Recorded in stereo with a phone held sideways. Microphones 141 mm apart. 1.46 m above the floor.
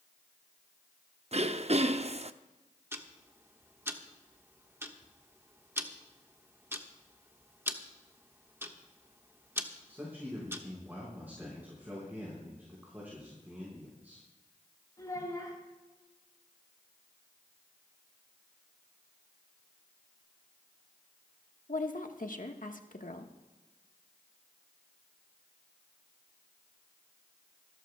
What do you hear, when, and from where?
1.3 s throat clearing: 50° right (ahead or behind), 0.5 m
2.9 s ticking: 15° right (ahead or behind), 1.1 m
9.9 s a man speaking: 15° right (ahead or behind), 4.5 m
15.0 s a child speaking: 25° left (ahead or behind), 6.5 m
21.7 s a woman speaking: 75° left (ahead or behind), 1.4 m